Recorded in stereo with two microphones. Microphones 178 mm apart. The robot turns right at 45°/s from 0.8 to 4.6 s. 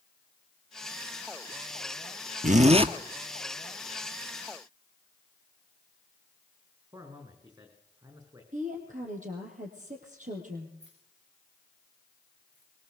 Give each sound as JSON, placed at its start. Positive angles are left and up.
{"t": 2.4, "sound": "a zipper", "side_deg": -50, "distance_m": 1.3}
{"t": 6.9, "sound": "a man speaking", "side_deg": -25, "distance_m": 8.0}
{"t": 8.5, "sound": "a woman speaking", "side_deg": -45, "distance_m": 4.5}
{"t": 10.8, "sound": "keys jangling", "side_deg": -85, "distance_m": 9.0}